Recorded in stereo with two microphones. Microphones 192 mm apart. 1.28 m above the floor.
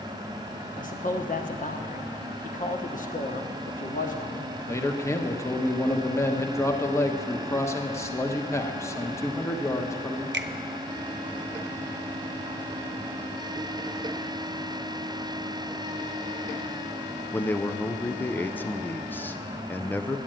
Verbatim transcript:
I suppose that's a dime. He called to the store, but there was one. Later, Campbell told me one of the men had dropped a leg through crossing a sludgy patch some two hundred yards from the... When they were hungry, they ate some leaves, and never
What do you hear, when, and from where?
0.8 s a man speaking: 45° left (ahead or behind), 1.1 m
4.7 s a man speaking: 15° left (ahead or behind), 1.0 m
10.3 s a finger snap: 65° right (ahead or behind), 0.5 m
17.3 s a man speaking: 10° left (ahead or behind), 0.5 m